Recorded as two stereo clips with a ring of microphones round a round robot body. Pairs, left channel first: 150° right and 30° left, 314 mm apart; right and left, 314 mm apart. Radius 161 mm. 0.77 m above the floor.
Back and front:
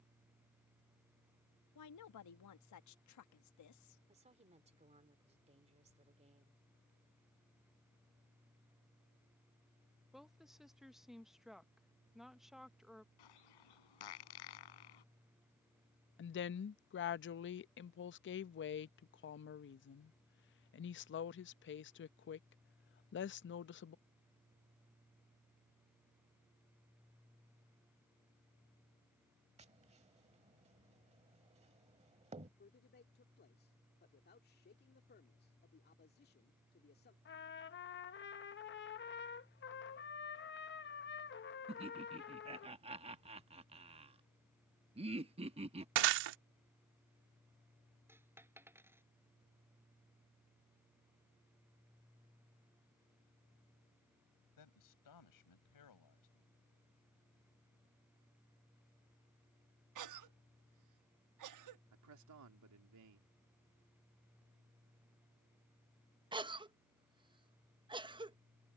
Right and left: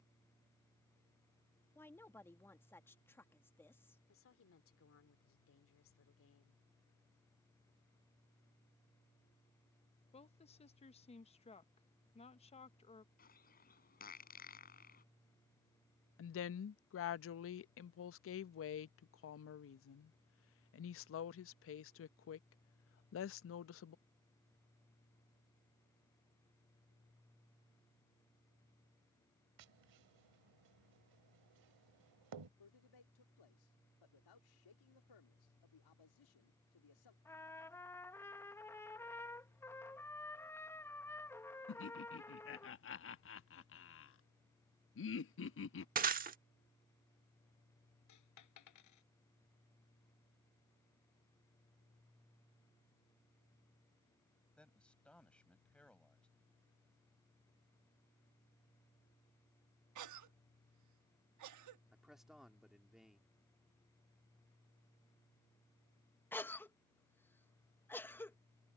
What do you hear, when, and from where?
1.8 s a woman speaking: 170° right
4.1 s a woman speaking: 40° right
10.1 s a woman speaking: 55° right
13.2 s a bird: 155° right
16.2 s a woman speaking: 115° right
29.6 s tapping: 100° left
32.6 s a man speaking: 90° right
37.2 s a trumpet: 165° right
41.7 s laughter: 40° right
46.0 s breaking glass: 25° left
48.1 s a dropped coin: 55° right
54.6 s a man speaking: 175° right
60.0 s a cough: 60° left
61.9 s a man speaking: straight ahead
66.3 s a cough: 20° right